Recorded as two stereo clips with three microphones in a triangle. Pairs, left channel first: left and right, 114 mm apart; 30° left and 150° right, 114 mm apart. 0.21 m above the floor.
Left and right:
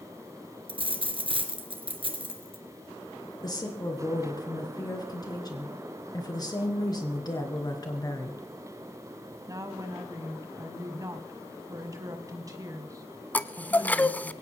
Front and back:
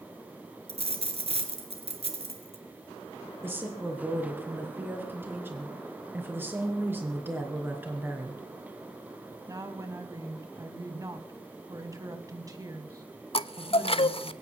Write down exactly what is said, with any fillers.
The sick were avoided from the fear of contagion, and for the same reason the dead were left unburied. Now when I read, I read not for interrupting tears.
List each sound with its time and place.
0.7 s a dropped coin: 125° right, 1.8 m
3.4 s a woman speaking: 140° left, 3 m
9.5 s a woman speaking: 120° right, 1.9 m
13.3 s a chime: 20° left, 0.5 m